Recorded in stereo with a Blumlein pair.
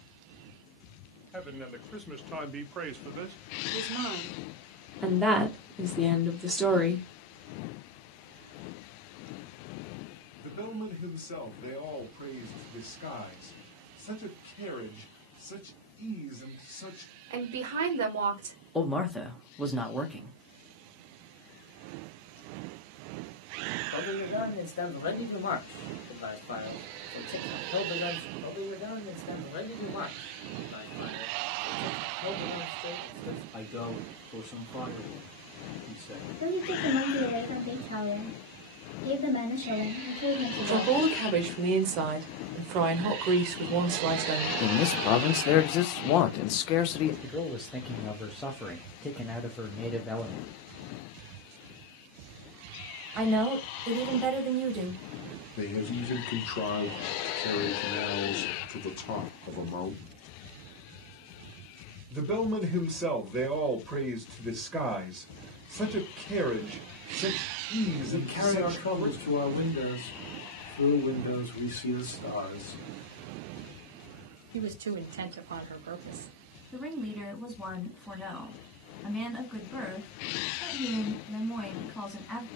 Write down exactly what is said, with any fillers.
Heaven and the Christmas time be praised for this. It is mine. And that is the end of the story. The bellman himself, they all praised the skies. Such a carriage, such ease, and such... And behind them walked... Old Martha was not working. Open your gun and stand ready to march, advised Fire. So Tick-Tock told the guns, open your gun and stand ready to march, advised Fire. So Tick-Tock told the guns straight, I go for some firewood, he said. So he took the monkey away from Big Tower, gave the man a shilling, and told him to drop all the cabbage from the inside, and fry in hot grease with one sliced onion. In this province there exists want and scarcity. The girl was thinking of her suffering, taken out of her native element. I know it even better than you do. They have even contrived to carry canals to the top of a mountain. The bellman himself, they all praised the skies. Such a carriage, such ease, and carry such our troubles to our windows. Through windows we see the stars. He was too intent upon her purpose. The ringleader was one Fourneau, a man of good birth, that whom Lemoyne calls an advocate.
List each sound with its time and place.
1.3 s a man speaking: straight ahead, 1.5 m; by 3.4 s 70° right, 0.5 m
3.7 s a woman speaking: 45° right, 0.7 m
5.0 s a woman speaking: straight ahead, 1.0 m
10.4 s a man speaking: 60° left, 1.6 m
17.3 s a woman speaking: 60° right, 0.9 m
18.8 s a man speaking: 10° left, 0.9 m
23.9 s a man speaking: 60° left, 1.0 m
28.4 s a man speaking: 50° left, 1.3 m
33.5 s a man speaking: 20° left, 1.1 m
36.4 s a woman speaking: 65° left, 1.6 m
40.7 s a woman speaking: 40° right, 0.9 m
44.6 s a man speaking: 45° left, 0.6 m
47.2 s a man speaking: 10° left, 0.6 m
53.2 s a woman speaking: 30° right, 1.0 m
55.6 s a man speaking: 50° left, 0.9 m
62.1 s a man speaking: 15° right, 1.1 m
68.1 s a man speaking: 65° left, 1.2 m
74.5 s a woman speaking: 65° right, 0.5 m
76.7 s a woman speaking: 5° left, 1.8 m